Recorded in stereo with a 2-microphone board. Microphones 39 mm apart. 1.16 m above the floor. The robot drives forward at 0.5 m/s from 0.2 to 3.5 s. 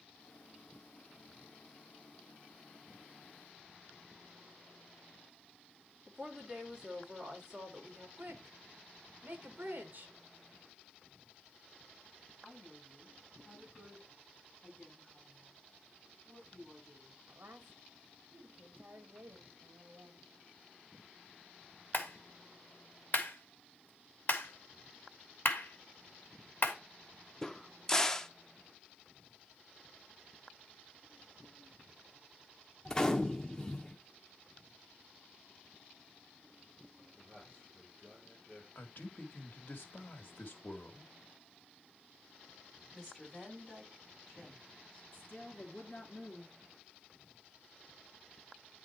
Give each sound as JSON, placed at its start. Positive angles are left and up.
{"t": 6.1, "sound": "a woman speaking", "side_deg": -10, "distance_m": 2.5}
{"t": 8.2, "sound": "a woman speaking", "side_deg": -45, "distance_m": 1.7}
{"t": 12.4, "sound": "a woman speaking", "side_deg": 25, "distance_m": 6.0}
{"t": 17.3, "sound": "a woman speaking", "side_deg": -70, "distance_m": 1.3}
{"t": 21.9, "sound": "a clap", "side_deg": 60, "distance_m": 1.3}
{"t": 27.4, "sound": "a crack", "side_deg": 15, "distance_m": 0.5}
{"t": 32.9, "sound": "a gunshot", "side_deg": 20, "distance_m": 0.7}
{"t": 37.0, "sound": "a man speaking", "side_deg": 20, "distance_m": 3.5}
{"t": 38.8, "sound": "a man speaking", "side_deg": 55, "distance_m": 1.4}
{"t": 42.9, "sound": "a woman speaking", "side_deg": 10, "distance_m": 5.0}
{"t": 45.1, "sound": "a woman speaking", "side_deg": 45, "distance_m": 2.5}